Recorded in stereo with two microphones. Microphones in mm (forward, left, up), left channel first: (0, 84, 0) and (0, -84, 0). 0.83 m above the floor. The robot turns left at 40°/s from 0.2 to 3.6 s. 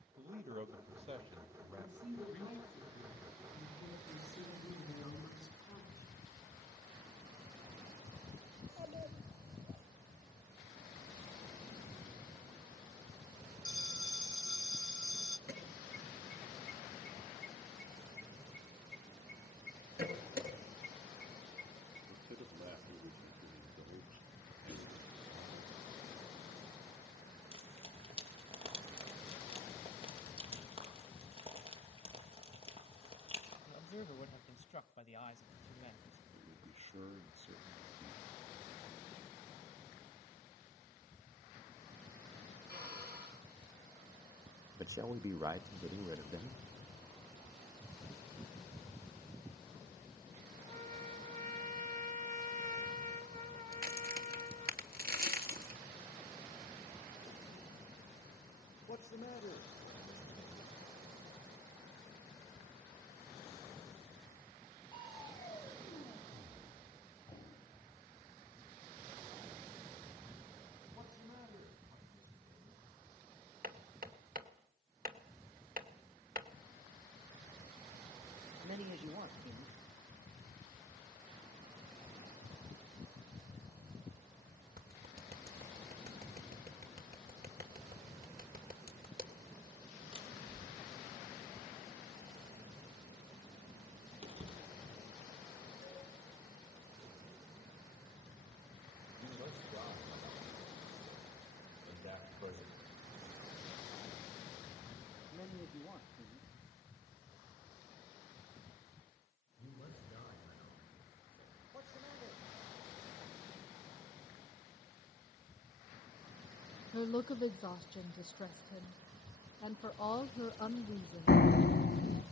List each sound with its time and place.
0.2 s a man speaking: 100° right, 1.5 m; by 2.6 s 165° left, 1.5 m
1.6 s a woman speaking: 120° right, 8 m; by 6.1 s 160° left, 8 m
8.6 s a child speaking: 65° right (ahead or behind), 3 m
13.7 s a bell: 25° left (ahead or behind), 0.8 m
15.5 s an alarm: 70° right (ahead or behind), 7.5 m
22.1 s a man speaking: 55° right (ahead or behind), 1.0 m
24.7 s a clunk: 5° left (ahead or behind), 10 m
27.5 s frying: 35° right (ahead or behind), 4 m
33.7 s a man speaking: 40° left (ahead or behind), 0.9 m
36.3 s a man speaking: 40° right (ahead or behind), 1.2 m
42.6 s a drill: 65° right (ahead or behind), 8.5 m
44.8 s a man speaking: 20° right (ahead or behind), 0.7 m
50.7 s a trumpet: 50° right (ahead or behind), 1.5 m
53.7 s a crack: 65° right (ahead or behind), 1.9 m
58.9 s a man speaking: 45° left (ahead or behind), 1.1 m
64.9 s crushing: 25° left (ahead or behind), 2.5 m
71.0 s a man speaking: 25° right (ahead or behind), 8 m
73.6 s hammering: 60° right (ahead or behind), 2.5 m
78.5 s a man speaking: 45° right (ahead or behind), 1.2 m
84.8 s a clap: 65° right (ahead or behind), 3 m
90.1 s a door slam: 30° right (ahead or behind), 5 m
95.8 s a cowbell: 50° left (ahead or behind), 6.5 m
99.2 s a man speaking: 35° right (ahead or behind), 4 m
105.2 s a man speaking: 5° right (ahead or behind), 1.5 m
109.6 s a man speaking: 35° left (ahead or behind), 8.5 m
111.7 s a man speaking: 20° right (ahead or behind), 4 m
116.9 s a woman speaking: 30° left (ahead or behind), 0.5 m
121.3 s a door slam: 70° left (ahead or behind), 1.1 m